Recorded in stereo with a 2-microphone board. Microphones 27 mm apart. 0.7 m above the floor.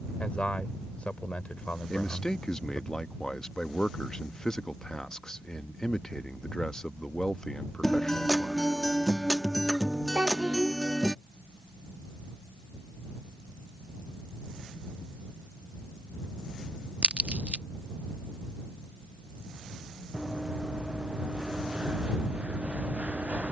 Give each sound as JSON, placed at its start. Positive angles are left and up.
{"t": 0.2, "sound": "a man speaking", "side_deg": 50}
{"t": 1.9, "sound": "a man speaking", "side_deg": 30}
{"t": 7.8, "sound": "a guitar", "side_deg": 15}
{"t": 10.2, "sound": "a child speaking", "side_deg": -40}
{"t": 17.0, "sound": "a crack", "side_deg": -50}
{"t": 20.1, "sound": "running footsteps", "side_deg": -25}